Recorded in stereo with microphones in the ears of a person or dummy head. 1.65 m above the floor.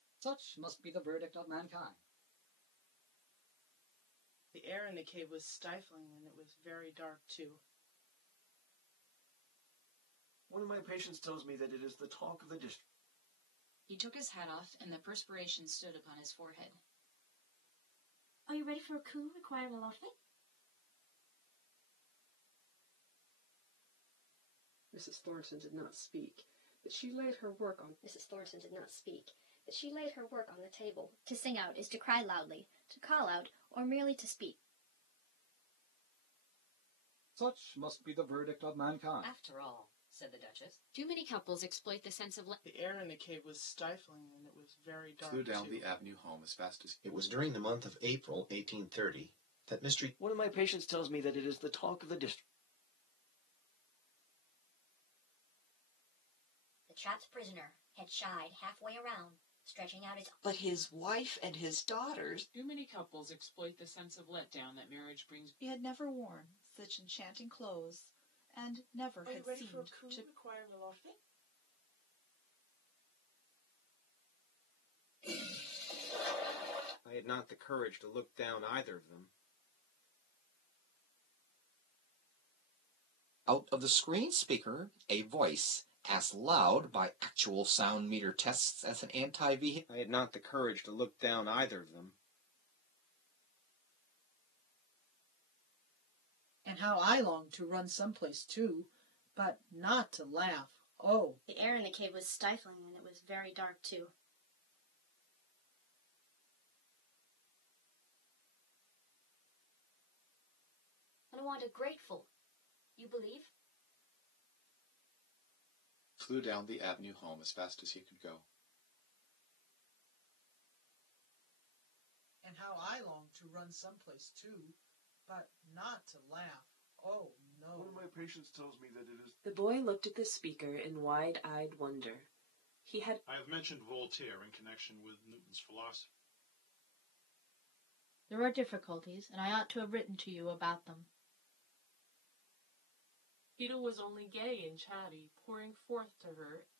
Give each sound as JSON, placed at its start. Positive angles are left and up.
{"t": 0.2, "sound": "a man speaking", "side_deg": -40, "distance_m": 0.6}
{"t": 4.5, "sound": "a woman speaking", "side_deg": -15, "distance_m": 1.2}
{"t": 10.5, "sound": "a man speaking", "side_deg": -80, "distance_m": 1.0}
{"t": 13.9, "sound": "a woman speaking", "side_deg": -70, "distance_m": 1.2}
{"t": 18.5, "sound": "a woman speaking", "side_deg": -70, "distance_m": 1.6}
{"t": 24.9, "sound": "a woman speaking", "side_deg": -60, "distance_m": 0.7}
{"t": 28.0, "sound": "a woman speaking", "side_deg": 25, "distance_m": 1.2}
{"t": 31.3, "sound": "a woman speaking", "side_deg": -45, "distance_m": 0.6}
{"t": 37.4, "sound": "a man speaking", "side_deg": -60, "distance_m": 0.6}
{"t": 39.2, "sound": "a man speaking", "side_deg": 20, "distance_m": 1.5}
{"t": 41.0, "sound": "a woman speaking", "side_deg": 55, "distance_m": 0.6}
{"t": 42.6, "sound": "a woman speaking", "side_deg": 25, "distance_m": 1.0}
{"t": 45.2, "sound": "a man speaking", "side_deg": -65, "distance_m": 0.8}
{"t": 47.0, "sound": "a man speaking", "side_deg": -30, "distance_m": 1.2}
{"t": 50.2, "sound": "a man speaking", "side_deg": 35, "distance_m": 0.7}
{"t": 56.9, "sound": "a woman speaking", "side_deg": 5, "distance_m": 1.7}
{"t": 60.4, "sound": "a woman speaking", "side_deg": 25, "distance_m": 1.2}
{"t": 62.5, "sound": "a woman speaking", "side_deg": 20, "distance_m": 1.5}
{"t": 65.6, "sound": "a woman speaking", "side_deg": 5, "distance_m": 1.2}
{"t": 69.2, "sound": "a woman speaking", "side_deg": -65, "distance_m": 1.3}
{"t": 75.2, "sound": "a toilet flushing", "side_deg": 5, "distance_m": 1.8}
{"t": 77.0, "sound": "a man speaking", "side_deg": 60, "distance_m": 0.5}
{"t": 83.5, "sound": "a man speaking", "side_deg": -35, "distance_m": 0.6}
{"t": 89.9, "sound": "a man speaking", "side_deg": 15, "distance_m": 0.7}
{"t": 96.7, "sound": "a woman speaking", "side_deg": -60, "distance_m": 0.9}
{"t": 101.5, "sound": "a woman speaking", "side_deg": -70, "distance_m": 1.0}
{"t": 111.3, "sound": "a woman speaking", "side_deg": 10, "distance_m": 1.8}
{"t": 116.2, "sound": "a man speaking", "side_deg": 25, "distance_m": 1.1}
{"t": 122.4, "sound": "a woman speaking", "side_deg": -75, "distance_m": 1.4}
{"t": 127.7, "sound": "a man speaking", "side_deg": -60, "distance_m": 1.0}
{"t": 129.4, "sound": "a woman speaking", "side_deg": -50, "distance_m": 0.7}
{"t": 133.3, "sound": "a man speaking", "side_deg": 10, "distance_m": 1.8}
{"t": 138.3, "sound": "a woman speaking", "side_deg": -10, "distance_m": 0.7}
{"t": 143.6, "sound": "a woman speaking", "side_deg": -65, "distance_m": 1.2}